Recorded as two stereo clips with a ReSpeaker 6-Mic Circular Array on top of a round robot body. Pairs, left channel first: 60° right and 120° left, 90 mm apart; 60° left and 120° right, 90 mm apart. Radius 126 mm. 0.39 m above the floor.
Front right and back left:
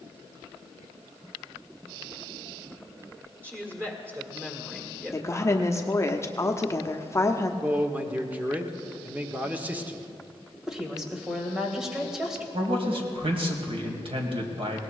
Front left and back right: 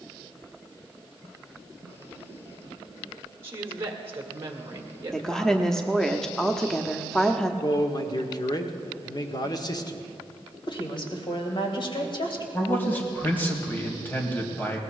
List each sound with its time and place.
3.4 s a woman speaking: straight behind, 1.7 m
5.1 s a woman speaking: 20° right, 1.1 m
7.6 s a man speaking: 55° left, 1.7 m
10.7 s a woman speaking: 35° left, 3 m
12.5 s a man speaking: 130° left, 3 m